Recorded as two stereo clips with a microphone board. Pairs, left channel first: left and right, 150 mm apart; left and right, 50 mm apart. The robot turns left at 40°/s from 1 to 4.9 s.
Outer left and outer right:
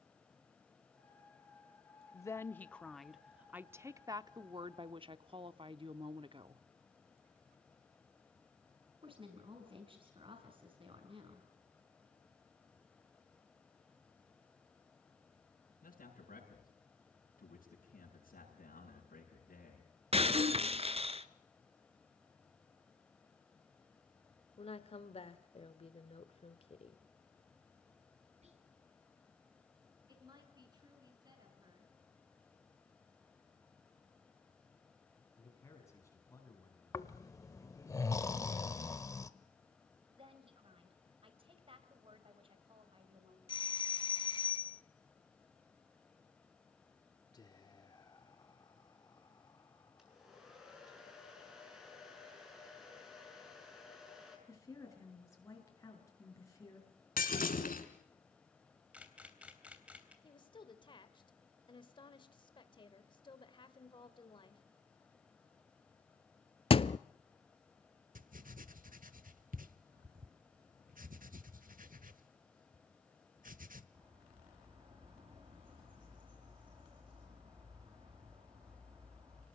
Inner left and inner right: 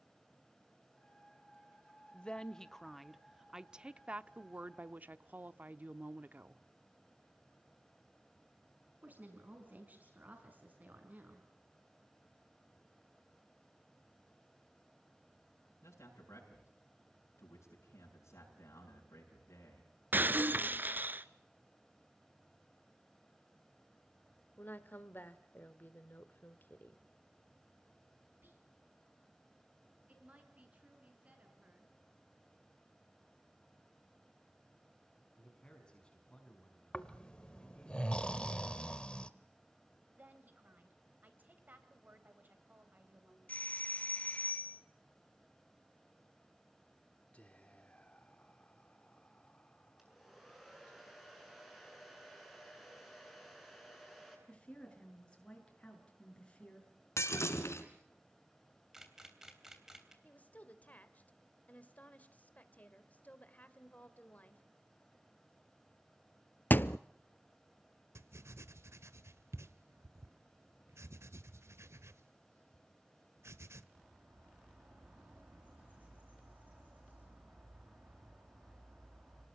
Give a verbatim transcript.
Then he cried, "I take back the word by which I qualified you a moment ago." Which made Mahomes anxious for office, as they are now. Just after breakfast, to which the camp had sat down at the break of day. When I come back, there'll be the note from Kitty. It might be truly said of her. The carrots used to plunder one another. Then he cried, "I take back the word by which I qualified you a moment ago." The fear of him was wiped out in the fear. He was still detached, an astonished spectator, still but half involved in life.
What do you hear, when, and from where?
2.1 s a woman speaking: 35° left, 0.8 m; by 6.6 s 75° right, 0.8 m
9.0 s a woman speaking: 35° right (ahead or behind), 5.5 m
15.8 s a man speaking: 80° left, 7 m
20.1 s breaking glass: 45° right (ahead or behind), 0.9 m
24.6 s a woman speaking: 45° left (ahead or behind), 1.8 m
28.4 s whispering: 50° right (ahead or behind), 4.5 m
30.1 s a woman speaking: 30° right (ahead or behind), 6 m
35.4 s a man speaking: 20° left (ahead or behind), 5.5 m
36.9 s snoring: 20° left (ahead or behind), 1.2 m
40.1 s a woman speaking: 40° right (ahead or behind), 3.5 m
43.5 s a doorbell: 30° left (ahead or behind), 1.2 m
47.3 s whispering: 30° left (ahead or behind), 0.9 m
50.0 s a hair dryer: 5° right (ahead or behind), 7 m
54.5 s a woman speaking: 20° left (ahead or behind), 7.5 m
57.2 s breaking glass: 80° left, 3.5 m
58.9 s a camera shutter: 10° right (ahead or behind), 3.5 m
60.2 s a woman speaking: 35° left (ahead or behind), 2.5 m
66.7 s a thud: 40° left (ahead or behind), 0.6 m
68.2 s writing: 75° right (ahead or behind), 1.1 m
73.9 s a bird: 35° right (ahead or behind), 8 m